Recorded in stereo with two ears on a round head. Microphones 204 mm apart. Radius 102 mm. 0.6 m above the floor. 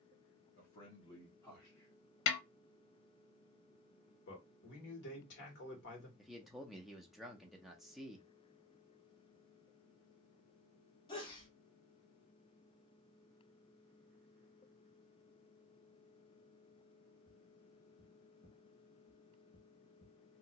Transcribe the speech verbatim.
a friendly hush. But we knew they'd tackle it by the... If he had told me that he was drunk and did not see...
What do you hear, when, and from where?
0.6 s a man speaking: 35° left (ahead or behind), 1.3 m; by 2.2 s 5° left (ahead or behind), 2.0 m
2.3 s a snare drum: 60° left (ahead or behind), 0.6 m
4.3 s a man speaking: 55° left (ahead or behind), 2 m
6.2 s a man speaking: centre (ahead or behind), 0.5 m
11.1 s a sneeze: 20° left (ahead or behind), 1.4 m
17.3 s tapping: 60° left (ahead or behind), 1.7 m